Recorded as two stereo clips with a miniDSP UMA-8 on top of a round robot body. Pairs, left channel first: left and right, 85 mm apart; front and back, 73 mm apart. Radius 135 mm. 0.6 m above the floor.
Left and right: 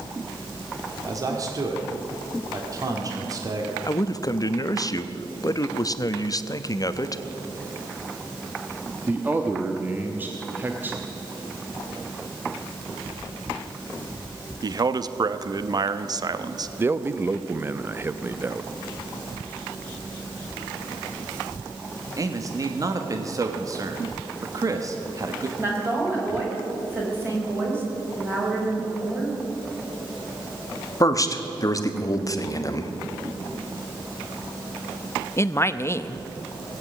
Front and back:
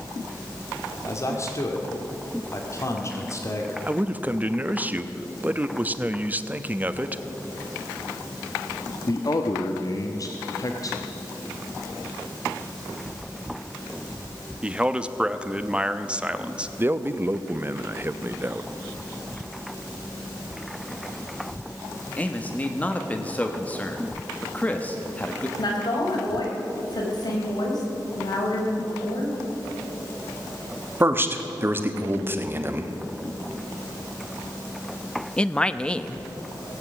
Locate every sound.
1.1 s a man speaking: 45° right, 1.9 m
3.9 s a man speaking: 120° left, 0.8 m
9.1 s a man speaking: 25° right, 1.1 m
14.6 s a man speaking: 110° right, 0.8 m
16.8 s a man speaking: 140° right, 0.7 m
22.2 s a man speaking: 65° right, 1.3 m
25.6 s a woman speaking: 25° right, 4.5 m
31.0 s a man speaking: 125° left, 1.2 m
35.4 s a man speaking: 65° left, 0.7 m